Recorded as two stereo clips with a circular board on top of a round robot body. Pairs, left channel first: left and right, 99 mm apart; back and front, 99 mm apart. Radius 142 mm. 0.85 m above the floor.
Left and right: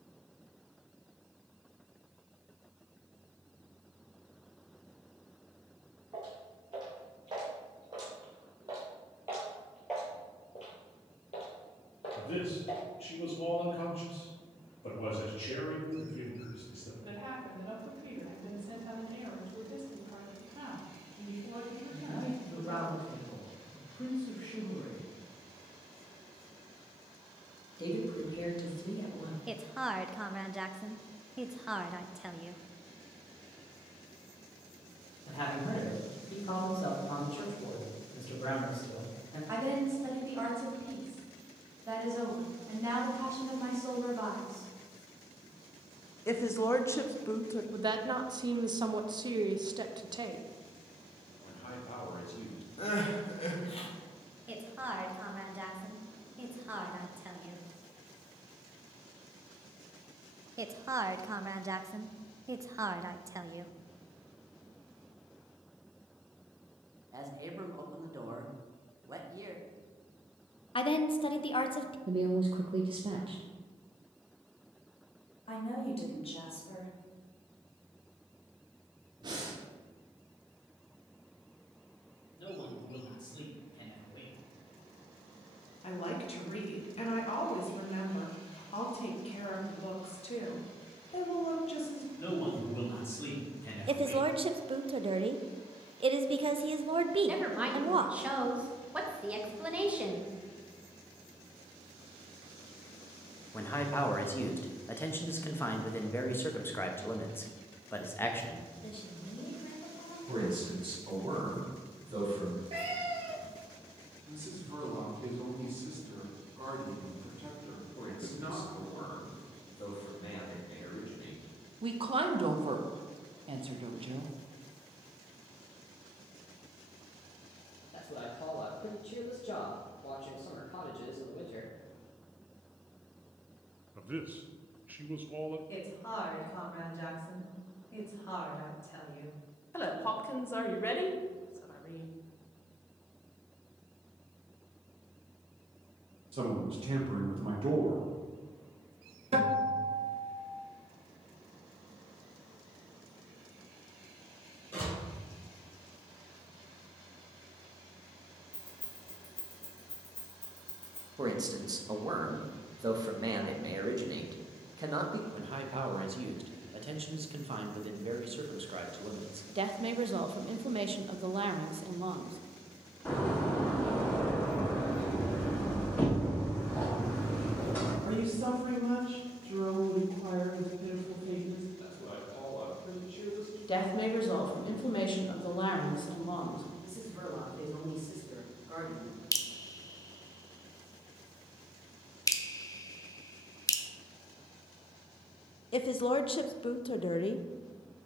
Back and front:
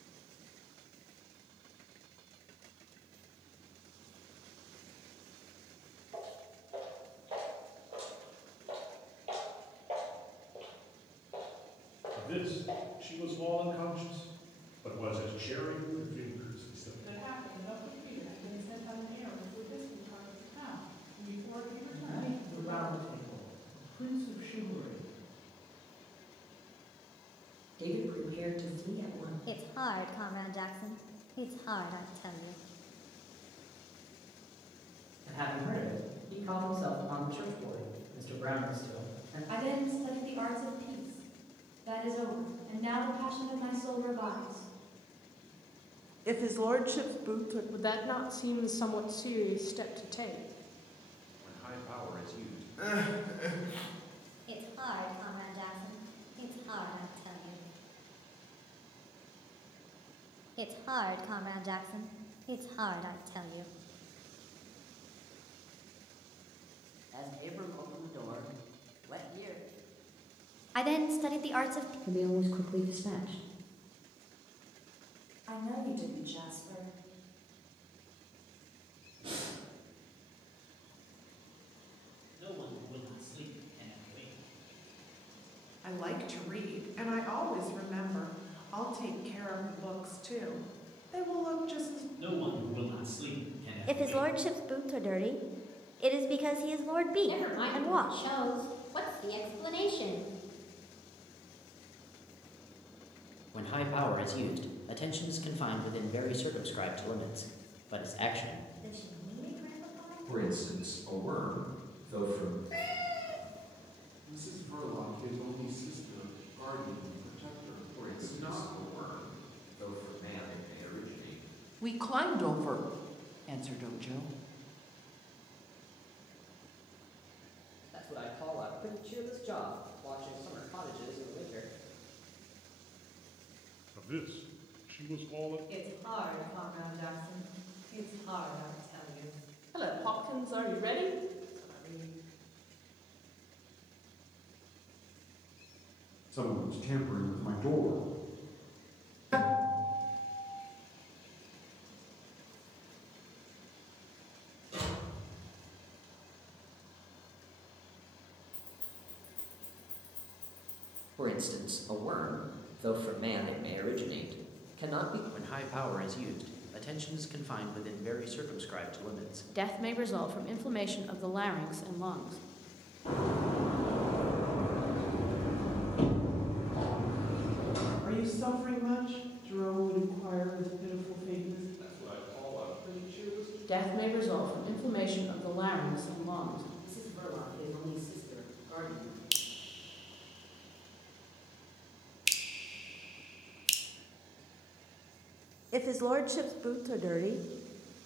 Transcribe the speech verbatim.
This, she was all unconscious, but was it cherry with fingers instead of... It happened in Upper Peter had been sent on an errand to a distant part of the town. And before he returned, the Round Table, Prince of Chivalry. David prepared to flee at once. It's hard, Comrade Jackson. It's hard, I tell you. And having heard of it, he called himself upon the church board, Mister Brown was still. And I then studied the arts of peace. That is over, and now the passion of my soul revives. If his lordship's boots are... Would that not seem a somewhat serious step to take? When high power is used. It's hard, Comrade Jackson. It's hard, I tell you. It's hard, Comrade Jackson. It's hard, I tell you. As Abram opened the door, wet year. I then studied the arts of... The meal was quickly dispatched. I know you didn't, Jasper. No one will not sleep and wait. I like to read, and I always remember. I'll take care of the books, too. They will look just... No one will not sleep and If his lordship's boots are dirty, it is because he is Lord B. Never mind and what shows. What's the explanation? When high power is used, attention is confined within very circumscribed limits, but its action. For instance, a worm, though from Missus Verloc, his only sister, guardian, and protector. For instance, not a worm, though from man it may originate. We climbed over, answered Ojo. That's what I call a quick, cheerless job, watching summer cottages in the winter. Of this, she was all at... It's hard, Comrade Jackson. It's hard, I tell you. Hello, Hopkins, are you ready? That's what I mean. Someone was tampering with my door. For instance, a worm, though from man it may originate, cannot be... When high power is used, attention is confined within very circumscribed limits. Death may result from inflammation of the larynx and lungs. Are you suffering much? Jerome would inquire with pitiful faintness. That's what I call a pretty cheerless. Death may result from inflammation of the larynx and lungs. Missus Verloc, his only sister, guardian. If his lordship's boots are dirty,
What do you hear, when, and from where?
6.1 s footsteps: 40° right, 3 m; by 12.8 s 125° left, 1.9 m
12.2 s a man speaking: 95° left, 2.0 m
17.0 s a woman speaking: 45° right, 2 m
21.9 s a man speaking: 150° left, 1.8 m
27.8 s a woman speaking: 50° left, 1.8 m
29.5 s a woman speaking: 170° right, 0.5 m
35.3 s a man speaking: 50° left, 2.5 m
39.5 s a woman speaking: 25° right, 1.7 m
46.3 s a woman speaking: 50° left, 0.8 m
47.7 s a woman speaking: 130° right, 0.7 m
51.4 s a man speaking: 85° left, 1.5 m
52.8 s crying: 105° left, 1.2 m
54.5 s a woman speaking: 20° right, 1.3 m
60.6 s a woman speaking: 40° right, 0.5 m
67.1 s a man speaking: 45° right, 1.1 m
70.8 s a woman speaking: 90° left, 0.7 m
72.1 s a woman speaking: 75° right, 0.7 m
75.5 s a woman speaking: 70° left, 1.9 m
79.2 s breathing: 40° right, 0.5 m
82.4 s a man speaking: 45° left, 3 m
85.8 s a woman speaking: 90° left, 1.5 m
92.2 s a man speaking: 25° left, 2.5 m
93.9 s a woman speaking: 80° right, 0.6 m
97.2 s a woman speaking: 165° right, 1.4 m
103.5 s a man speaking: 160° left, 0.9 m
108.8 s a woman speaking: 65° left, 1.6 m
110.3 s a man speaking: 45° right, 3 m
112.7 s a cat meowing: 125° right, 1.8 m
114.2 s a man speaking: 20° right, 2.5 m
118.0 s a man speaking: 125° left, 2.0 m
121.8 s a woman speaking: 85° right, 0.8 m
127.9 s a man speaking: 95° left, 0.8 m
133.9 s a man speaking: 45° right, 0.7 m
135.7 s a woman speaking: 25° left, 2.5 m
139.7 s a woman speaking: 30° left, 1.2 m
146.3 s a man speaking: 120° right, 1.1 m
149.3 s a guitar: 80° right, 1.7 m
154.7 s a door slam: 20° left, 3 m
158.5 s keys jangling: 155° left, 1.6 m
161.2 s a man speaking: 40° right, 1.0 m
165.3 s a man speaking: 95° right, 0.9 m
169.6 s a woman speaking: 90° right, 0.7 m
173.1 s a door slam: 165° left, 1.6 m
178.0 s a woman speaking: 85° right, 1.4 m
181.8 s a man speaking: 85° left, 1.6 m
183.7 s a woman speaking: 130° left, 1.2 m
186.8 s a man speaking: 25° right, 2.5 m
189.3 s dripping: 90° left, 0.8 m
195.7 s a woman speaking: 60° left, 0.5 m